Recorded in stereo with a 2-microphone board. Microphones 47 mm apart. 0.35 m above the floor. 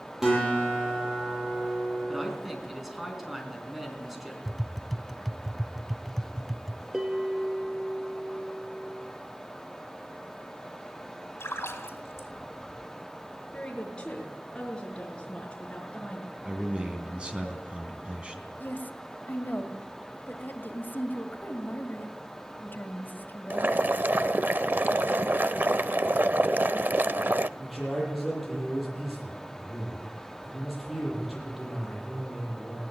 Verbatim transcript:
But I think it is high time that men in this generation good too. Others have done as much without dying. I remain in silent contemplation. Yes, I know, but that didn't seem to occur to Margaret, returned Missus Campbell. Which I present to you as peaceful. You must feel that you could deny.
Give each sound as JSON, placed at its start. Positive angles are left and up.
{"t": 0.2, "sound": "a guitar", "side_deg": -10, "distance_m": 9.5}
{"t": 2.1, "sound": "a man speaking", "side_deg": -5, "distance_m": 4.0}
{"t": 4.5, "sound": "tapping", "side_deg": 5, "distance_m": 0.5}
{"t": 6.9, "sound": "a bell", "side_deg": -15, "distance_m": 3.0}
{"t": 11.4, "sound": "a splash", "side_deg": 60, "distance_m": 3.0}
{"t": 13.5, "sound": "a woman speaking", "side_deg": 20, "distance_m": 5.5}
{"t": 16.4, "sound": "a man speaking", "side_deg": -25, "distance_m": 3.5}
{"t": 18.6, "sound": "a woman speaking", "side_deg": 45, "distance_m": 2.0}
{"t": 23.5, "sound": "boiling", "side_deg": -45, "distance_m": 0.5}
{"t": 27.6, "sound": "a man speaking", "side_deg": -5, "distance_m": 10.0}